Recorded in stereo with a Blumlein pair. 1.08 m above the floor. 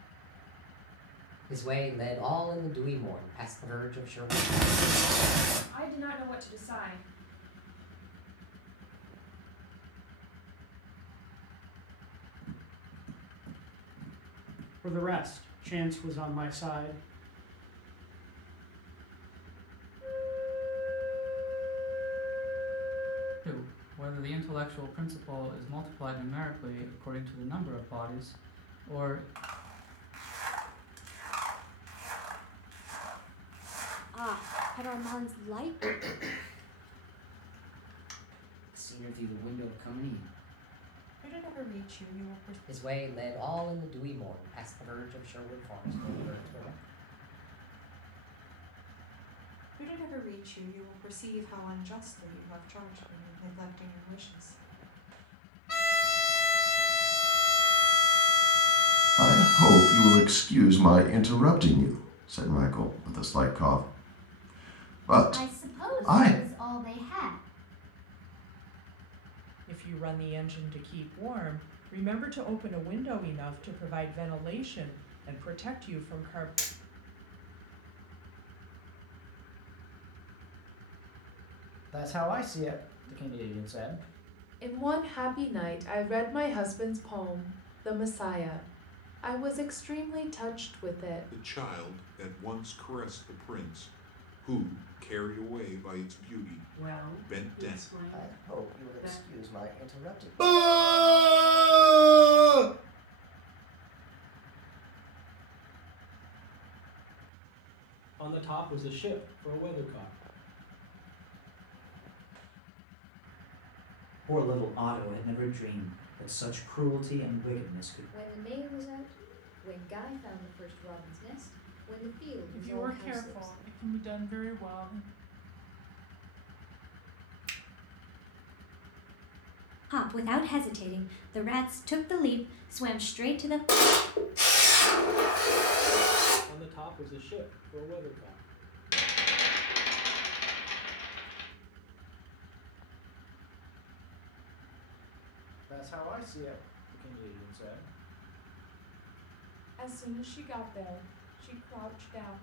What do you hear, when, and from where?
1.5 s a man speaking: 20° left, 0.8 m
4.3 s crumpling: 15° right, 0.7 m
5.7 s a woman speaking: 70° left, 0.8 m
12.4 s tapping: 60° right, 0.6 m
14.8 s a man speaking: 5° right, 0.8 m
20.0 s a flute: straight ahead, 0.7 m
23.4 s a man speaking: straight ahead, 0.9 m
29.4 s a zipper: 35° right, 0.6 m
34.1 s a woman speaking: 15° left, 0.5 m
35.8 s throat clearing: 10° left, 0.9 m
38.7 s a man speaking: 65° right, 0.6 m
41.2 s a woman speaking: 10° left, 0.9 m
42.7 s a man speaking: 5° left, 0.8 m
45.8 s a drawer: 65° right, 0.5 m
49.8 s a woman speaking: 50° left, 0.6 m
55.7 s a violin: 40° left, 0.7 m
59.2 s a man speaking: 5° left, 0.9 m
65.3 s a woman speaking: 5° left, 0.9 m
69.7 s a woman speaking: 40° right, 0.5 m
76.6 s hammering: 10° left, 0.7 m
81.9 s a man speaking: straight ahead, 0.9 m
84.6 s a woman speaking: 10° left, 0.7 m
91.3 s a man speaking: 25° left, 0.6 m
96.8 s a woman speaking: 60° left, 0.7 m
98.1 s a man speaking: 5° left, 0.8 m
100.4 s a scream: 35° right, 0.5 m
108.2 s a man speaking: 60° left, 0.6 m
114.3 s a man speaking: 65° left, 0.8 m
118.1 s a woman speaking: 15° left, 0.7 m
122.5 s a woman speaking: 40° right, 0.6 m
127.5 s a finger snap: 45° right, 0.5 m
129.9 s a woman speaking: 45° left, 0.5 m
133.7 s a camera shutter: 55° left, 0.7 m
136.5 s a man speaking: 15° left, 0.6 m
138.9 s a rattle: 55° left, 0.5 m
145.7 s a man speaking: 45° left, 0.6 m
149.8 s a woman speaking: 15° left, 0.8 m